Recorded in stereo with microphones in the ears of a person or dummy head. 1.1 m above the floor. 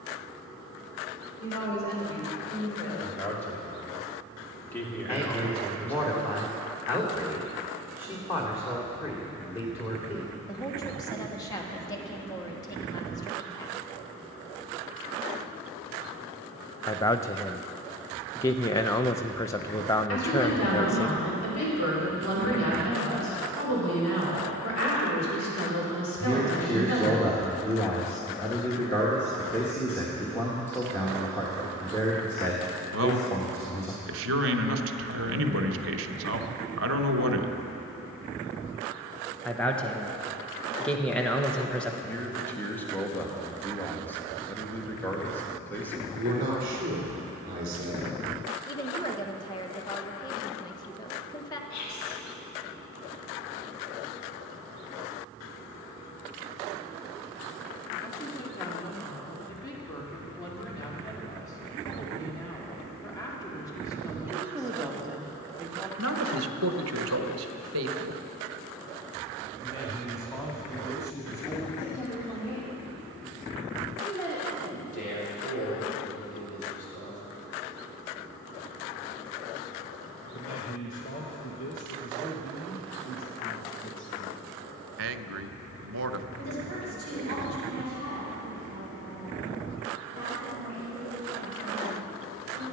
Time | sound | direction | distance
1.4 | a woman speaking | 25° left (ahead or behind) | 4.5 m
3.0 | a man speaking | 10° left (ahead or behind) | 2 m
5.1 | a man speaking | 30° left (ahead or behind) | 2.5 m
10.5 | a woman speaking | 20° left (ahead or behind) | 1.4 m
16.9 | a man speaking | 15° left (ahead or behind) | 0.5 m
20.1 | a woman speaking | 75° left (ahead or behind) | 3.5 m
26.2 | a man speaking | 10° left (ahead or behind) | 1.3 m
32.9 | a man speaking | 70° right (ahead or behind) | 0.8 m
39.5 | a man speaking | 5° left (ahead or behind) | 1.2 m
42.0 | a man speaking | 10° left (ahead or behind) | 1.3 m
46.1 | a man speaking | 45° right (ahead or behind) | 3 m
48.7 | a woman speaking | 20° left (ahead or behind) | 1.1 m
51.7 | whispering | 50° left (ahead or behind) | 1.3 m
58.0 | a woman speaking | 20° left (ahead or behind) | 2 m
64.3 | a woman speaking | 10° right (ahead or behind) | 1.5 m
66.0 | a man speaking | 70° right (ahead or behind) | 0.8 m
69.6 | a man speaking | 15° left (ahead or behind) | 2.5 m
71.8 | a woman speaking | 25° left (ahead or behind) | 2 m
74.6 | a man speaking | 45° left (ahead or behind) | 4.5 m
80.3 | a man speaking | 40° left (ahead or behind) | 1.1 m
85.0 | a man speaking | 75° right (ahead or behind) | 0.5 m
86.3 | a woman speaking | 55° left (ahead or behind) | 4.5 m
87.7 | a woman speaking | 55° left (ahead or behind) | 4 m